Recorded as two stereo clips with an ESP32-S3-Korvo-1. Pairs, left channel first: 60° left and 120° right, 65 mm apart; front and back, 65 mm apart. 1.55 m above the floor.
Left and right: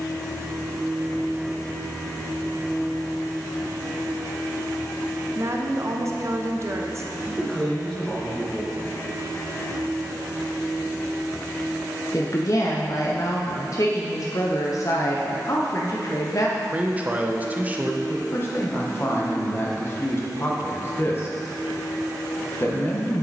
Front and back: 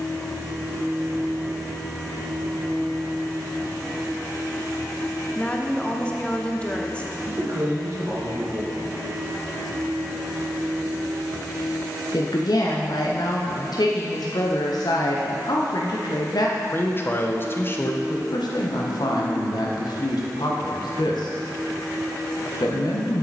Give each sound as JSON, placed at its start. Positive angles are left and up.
{"t": 5.3, "sound": "a woman speaking", "azimuth_deg": -75, "distance_m": 0.8}
{"t": 7.3, "sound": "a man speaking", "azimuth_deg": 135, "distance_m": 1.8}
{"t": 12.1, "sound": "a woman speaking", "azimuth_deg": 20, "distance_m": 0.7}
{"t": 16.6, "sound": "a man speaking", "azimuth_deg": -55, "distance_m": 0.7}
{"t": 18.0, "sound": "a man speaking", "azimuth_deg": 5, "distance_m": 1.3}